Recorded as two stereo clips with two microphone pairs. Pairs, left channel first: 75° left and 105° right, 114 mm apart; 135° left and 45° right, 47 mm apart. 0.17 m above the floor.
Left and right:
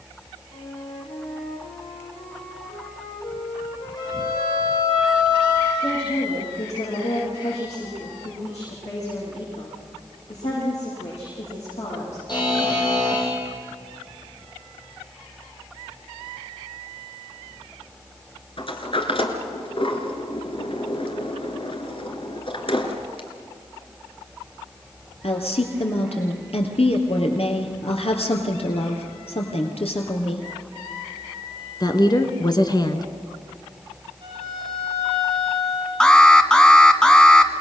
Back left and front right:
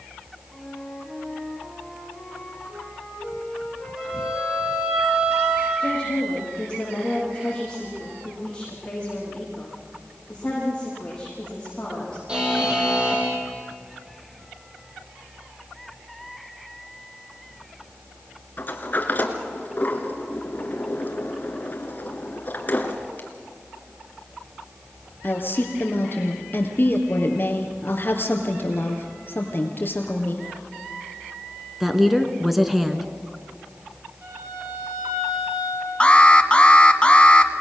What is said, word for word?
I'll seek the mountain, and be it what it may, I'll have something to love, something to suckle me. That leader was at hand.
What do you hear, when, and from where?
0.5 s a flute: 50° left, 4.5 m
4.0 s a violin: 25° left, 5.5 m
5.8 s a woman speaking: 60° left, 9 m
12.3 s a buzzer: 25° left, 5 m
18.6 s a sliding door: 95° left, 2 m
25.2 s a woman speaking: 95° left, 3 m
31.8 s a woman speaking: 40° left, 1.6 m
34.2 s a violin: 65° right, 6.5 m
36.0 s an alarm: 140° left, 1.2 m